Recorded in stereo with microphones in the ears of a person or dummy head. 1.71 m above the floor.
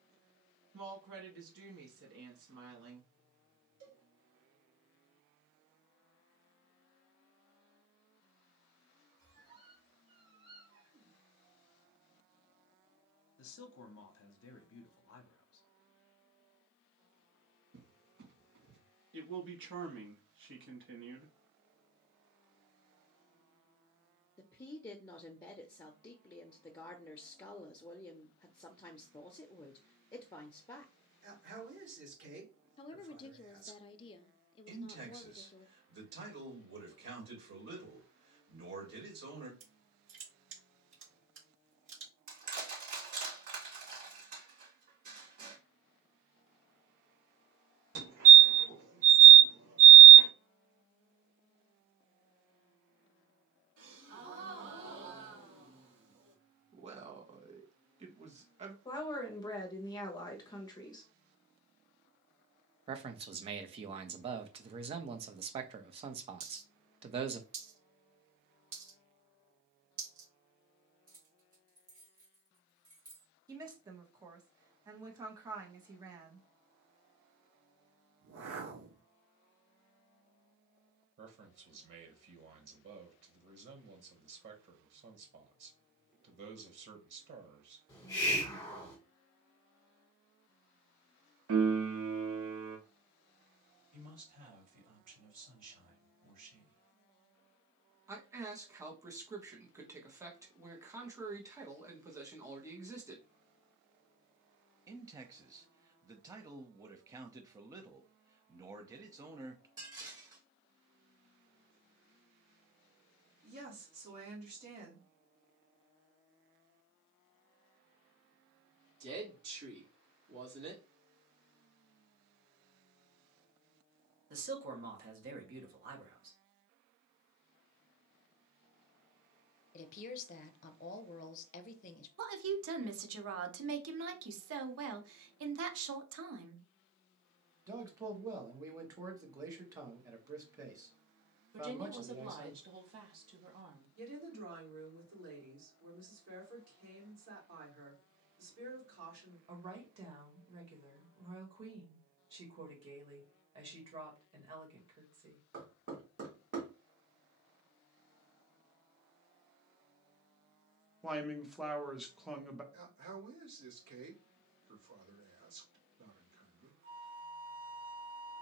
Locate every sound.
0.7 s a woman speaking: 70° right (ahead or behind), 2 m
3.8 s a cowbell: 75° right (ahead or behind), 2.5 m
9.2 s a squeak: 60° right (ahead or behind), 2 m
13.4 s a man speaking: 70° left (ahead or behind), 0.6 m
17.7 s a cupboard door: 75° right (ahead or behind), 2 m
19.1 s a man speaking: 70° right (ahead or behind), 2 m
24.4 s a woman speaking: 20° left (ahead or behind), 0.5 m
31.2 s a man speaking: 65° right (ahead or behind), 3 m
32.8 s a woman speaking: 25° left (ahead or behind), 0.5 m
34.7 s a man speaking: 80° right, 2.5 m
39.6 s crushing: 60° right (ahead or behind), 2.5 m
42.3 s crushing: 45° right (ahead or behind), 3 m
48.0 s a fire alarm: 80° right, 2.5 m
53.8 s a gasp: 75° right (ahead or behind), 2.5 m
56.7 s a man speaking: 35° right (ahead or behind), 0.9 m
58.9 s a woman speaking: 20° left (ahead or behind), 0.9 m
62.9 s a man speaking: 30° right (ahead or behind), 0.5 m
66.4 s a dropped coin: 65° right (ahead or behind), 2 m
71.1 s keys jangling: 20° right (ahead or behind), 1.7 m
73.5 s a woman speaking: 20° right (ahead or behind), 1.0 m
78.2 s a whoosh: 85° right, 1.3 m
81.2 s a man speaking: 65° right (ahead or behind), 1.0 m
87.9 s a hiss: 25° left (ahead or behind), 1.4 m
91.5 s a piano: 65° right (ahead or behind), 1.4 m
93.9 s a man speaking: 60° right (ahead or behind), 3 m
98.1 s a man speaking: 15° right (ahead or behind), 1.0 m
104.9 s a man speaking: 20° right (ahead or behind), 0.7 m
109.8 s dishes clattering: 20° right (ahead or behind), 1.7 m
113.4 s a woman speaking: 50° right (ahead or behind), 1.8 m
119.0 s a woman speaking: 55° right (ahead or behind), 2 m
124.3 s a man speaking: 45° right (ahead or behind), 1.1 m
129.7 s a woman speaking: 45° left (ahead or behind), 0.7 m
132.2 s a woman speaking: 70° right (ahead or behind), 0.9 m
137.7 s a man speaking: 20° right (ahead or behind), 0.9 m
141.5 s a woman speaking: 75° right (ahead or behind), 2 m
143.9 s a woman speaking: 65° right (ahead or behind), 3 m
149.5 s a woman speaking: 30° right (ahead or behind), 1.7 m
155.5 s knocking: 65° right (ahead or behind), 2.0 m
161.0 s a man speaking: centre (ahead or behind), 0.9 m
162.7 s a man speaking: 60° right (ahead or behind), 2 m
166.8 s a flute: 70° right (ahead or behind), 1.1 m